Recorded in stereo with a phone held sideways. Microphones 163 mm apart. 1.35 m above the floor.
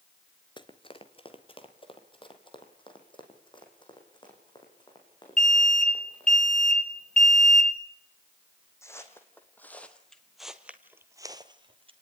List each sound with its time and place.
0.6 s running footsteps: 30° left (ahead or behind), 1.4 m; by 6.4 s 25° left (ahead or behind), 9.5 m
5.4 s an alarm: 55° left (ahead or behind), 1.7 m
8.8 s footsteps: 15° left (ahead or behind), 3 m; by 11.9 s 35° right (ahead or behind), 1.6 m